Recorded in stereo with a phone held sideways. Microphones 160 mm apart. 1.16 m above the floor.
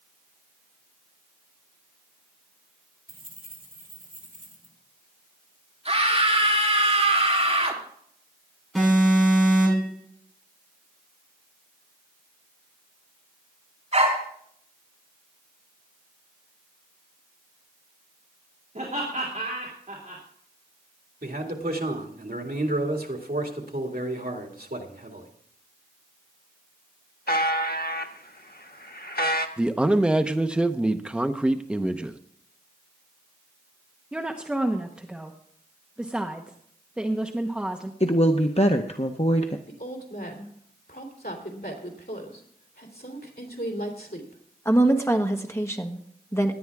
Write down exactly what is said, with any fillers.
We had to push on, and the remainder of us were forced to pull very hard, sweating heavily. The unimaginative need concrete images. You're not strong enough to go. Besides, the Englishman paused and... It will be better to avoid him. The old man, propped up in bed with pillows, had sunk into a light sleep. A moment's final hesitation, then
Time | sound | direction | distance
3.1 | keys jangling | 70° right (ahead or behind) | 4.5 m
5.8 | a scream | 40° right (ahead or behind) | 3 m
8.8 | an alarm | centre (ahead or behind) | 9 m
13.9 | a dog barking | 45° right (ahead or behind) | 3 m
18.8 | laughter | 55° right (ahead or behind) | 3 m
21.2 | a man speaking | 70° right (ahead or behind) | 2.5 m
27.3 | a buzzer | 75° left (ahead or behind) | 1.0 m
29.6 | a man speaking | 5° right (ahead or behind) | 0.7 m
34.1 | a woman speaking | 5° right (ahead or behind) | 0.9 m
38.0 | a woman speaking | 40° left (ahead or behind) | 0.8 m
39.7 | a woman speaking | 75° left (ahead or behind) | 3 m
44.6 | a woman speaking | 15° left (ahead or behind) | 1.4 m